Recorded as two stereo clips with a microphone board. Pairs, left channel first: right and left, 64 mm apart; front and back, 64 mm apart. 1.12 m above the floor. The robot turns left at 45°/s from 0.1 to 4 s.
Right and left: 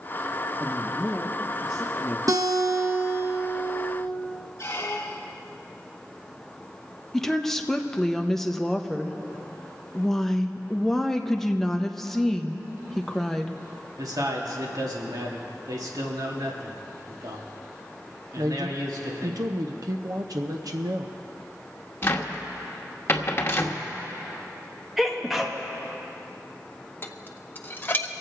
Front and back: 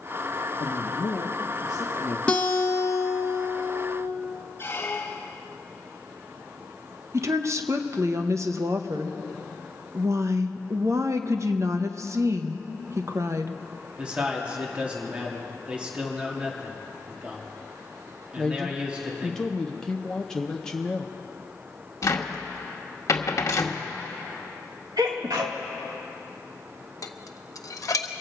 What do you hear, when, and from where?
0.6 s a man speaking: 10° left, 1.0 m; by 2.2 s 65° right, 1.0 m
2.3 s a guitar: 70° left, 0.9 m; by 4.1 s 5° right, 0.9 m
4.6 s a squeak: 50° right, 1.2 m
7.1 s a woman speaking: 170° right, 0.8 m
14.0 s a man speaking: 110° left, 1.8 m
18.4 s a man speaking: 80° left, 0.6 m
22.0 s a cupboard door: 35° right, 1.1 m
25.0 s a sneeze: 175° left, 1.7 m
27.0 s dishes clattering: 30° right, 0.7 m